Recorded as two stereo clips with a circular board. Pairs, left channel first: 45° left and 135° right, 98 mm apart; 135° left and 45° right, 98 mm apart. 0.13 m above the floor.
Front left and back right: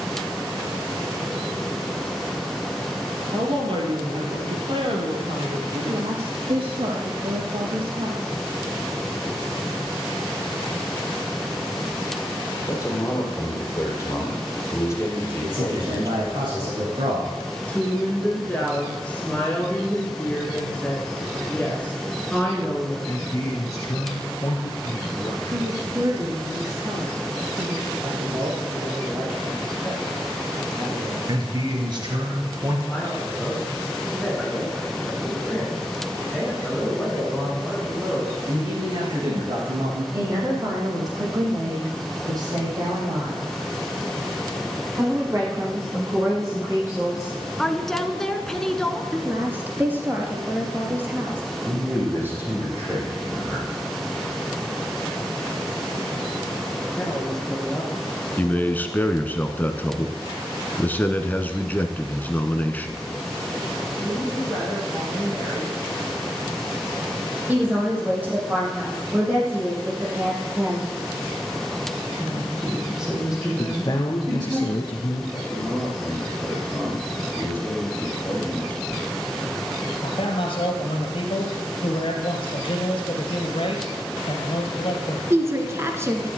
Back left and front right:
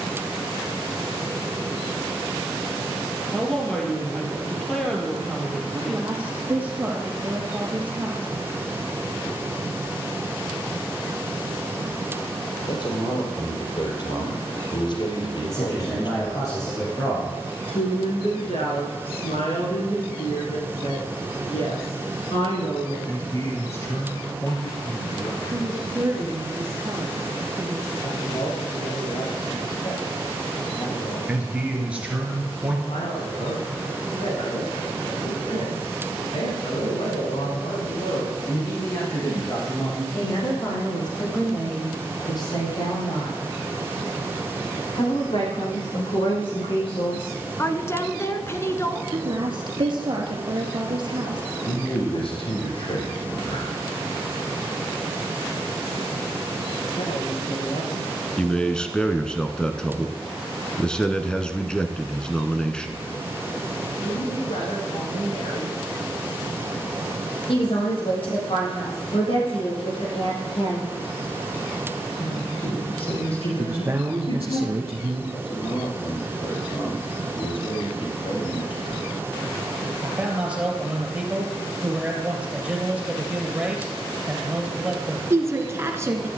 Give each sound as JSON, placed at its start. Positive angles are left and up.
{"t": 3.3, "sound": "a woman speaking", "azimuth_deg": -145, "distance_m": 3.5}
{"t": 5.7, "sound": "a woman speaking", "azimuth_deg": -120, "distance_m": 5.0}
{"t": 12.7, "sound": "a man speaking", "azimuth_deg": 105, "distance_m": 3.5}
{"t": 15.4, "sound": "a man speaking", "azimuth_deg": -175, "distance_m": 4.0}
{"t": 17.7, "sound": "a woman speaking", "azimuth_deg": 120, "distance_m": 7.0}
{"t": 23.1, "sound": "a man speaking", "azimuth_deg": 90, "distance_m": 2.0}
{"t": 25.5, "sound": "a woman speaking", "azimuth_deg": -95, "distance_m": 2.0}
{"t": 28.0, "sound": "a man speaking", "azimuth_deg": 180, "distance_m": 5.5}
{"t": 31.3, "sound": "a man speaking", "azimuth_deg": -120, "distance_m": 2.5}
{"t": 32.9, "sound": "a man speaking", "azimuth_deg": 125, "distance_m": 7.5}
{"t": 38.5, "sound": "a man speaking", "azimuth_deg": -170, "distance_m": 6.5}
{"t": 40.1, "sound": "a woman speaking", "azimuth_deg": 175, "distance_m": 6.5}
{"t": 44.9, "sound": "a woman speaking", "azimuth_deg": 165, "distance_m": 8.5}
{"t": 47.6, "sound": "a woman speaking", "azimuth_deg": 125, "distance_m": 1.1}
{"t": 49.1, "sound": "a woman speaking", "azimuth_deg": -65, "distance_m": 2.5}
{"t": 51.6, "sound": "a man speaking", "azimuth_deg": 155, "distance_m": 5.5}
{"t": 57.0, "sound": "a man speaking", "azimuth_deg": 130, "distance_m": 4.5}
{"t": 58.4, "sound": "a man speaking", "azimuth_deg": 70, "distance_m": 1.0}
{"t": 64.0, "sound": "a woman speaking", "azimuth_deg": 155, "distance_m": 6.5}
{"t": 67.5, "sound": "a woman speaking", "azimuth_deg": 155, "distance_m": 5.0}
{"t": 72.2, "sound": "a woman speaking", "azimuth_deg": 145, "distance_m": 7.0}
{"t": 73.6, "sound": "a man speaking", "azimuth_deg": 15, "distance_m": 1.5}
{"t": 75.3, "sound": "a man speaking", "azimuth_deg": 115, "distance_m": 4.0}
{"t": 80.0, "sound": "a man speaking", "azimuth_deg": 30, "distance_m": 3.0}
{"t": 85.3, "sound": "a woman speaking", "azimuth_deg": -90, "distance_m": 1.8}